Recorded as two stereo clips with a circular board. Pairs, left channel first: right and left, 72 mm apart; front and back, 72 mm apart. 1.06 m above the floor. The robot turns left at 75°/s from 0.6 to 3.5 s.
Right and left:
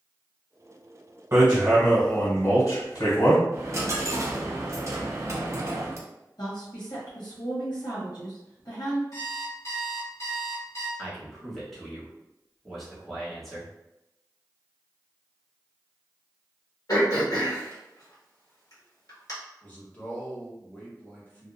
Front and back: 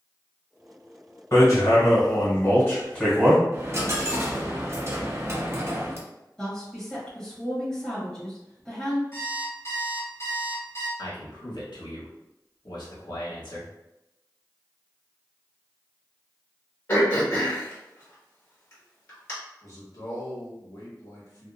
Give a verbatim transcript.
Sledgehammer on mulch, take one. Thus beset with swarming savages, the hand... I can prove it to you, was the quiet answer. Was a dull, weight-like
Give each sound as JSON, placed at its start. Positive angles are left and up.
{"t": 1.3, "sound": "hammering", "azimuth_deg": 45, "distance_m": 1.5}
{"t": 3.5, "sound": "a dropped coin", "azimuth_deg": 130, "distance_m": 0.6}
{"t": 6.4, "sound": "a woman speaking", "azimuth_deg": -80, "distance_m": 1.3}
{"t": 9.1, "sound": "an alarm clock", "azimuth_deg": -50, "distance_m": 1.7}
{"t": 11.0, "sound": "a man speaking", "azimuth_deg": 0, "distance_m": 1.2}
{"t": 16.9, "sound": "throat clearing", "azimuth_deg": -55, "distance_m": 1.4}
{"t": 19.6, "sound": "a man speaking", "azimuth_deg": -25, "distance_m": 1.3}